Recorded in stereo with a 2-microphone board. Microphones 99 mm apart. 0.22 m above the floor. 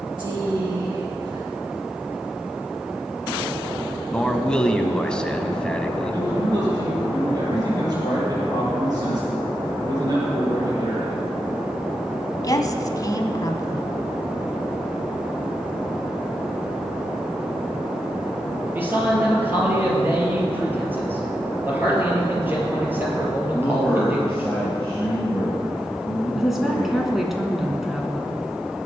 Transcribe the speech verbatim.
Nor will you, I said emphatically. Will you do everything that's right and proper and sensible, with an equitable regularity? Guests came grumbling. We saw in them a comedy of naive pretenses, but hardly anything genuine except for old Apollo. His back carefully turned on the traveler.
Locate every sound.
0.2 s a woman speaking: 50° right (ahead or behind), 7 m
4.1 s a man speaking: 10° left (ahead or behind), 1.4 m
6.1 s a man speaking: 45° right (ahead or behind), 6.5 m
12.3 s a woman speaking: 40° left (ahead or behind), 1.2 m
18.8 s a man speaking: 20° right (ahead or behind), 4 m
23.5 s a man speaking: 15° left (ahead or behind), 4 m
26.4 s a woman speaking: centre (ahead or behind), 2.5 m